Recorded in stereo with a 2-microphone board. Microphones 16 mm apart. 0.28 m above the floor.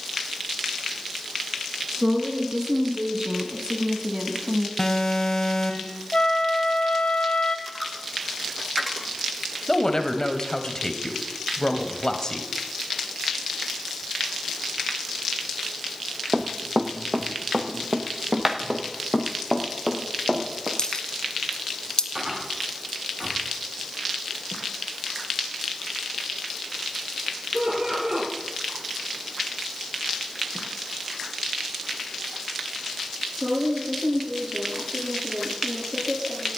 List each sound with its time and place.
1.9 s a woman speaking: 25° right (ahead or behind), 3.5 m; by 4.7 s 50° right (ahead or behind), 1.9 m
4.8 s an alarm: 30° left (ahead or behind), 1.6 m
6.1 s a flute: 55° left (ahead or behind), 0.8 m
7.7 s a dropped coin: 5° left (ahead or behind), 1.2 m
9.7 s a woman speaking: 40° left (ahead or behind), 1.5 m
16.3 s running footsteps: 45° right (ahead or behind), 1.4 m; by 20.7 s 15° right (ahead or behind), 3.5 m
20.8 s a dropped coin: 55° left (ahead or behind), 1.4 m
22.1 s a cupboard door: 60° right (ahead or behind), 7 m
27.5 s laughter: 35° right (ahead or behind), 4.5 m
33.3 s a woman speaking: 50° right (ahead or behind), 8 m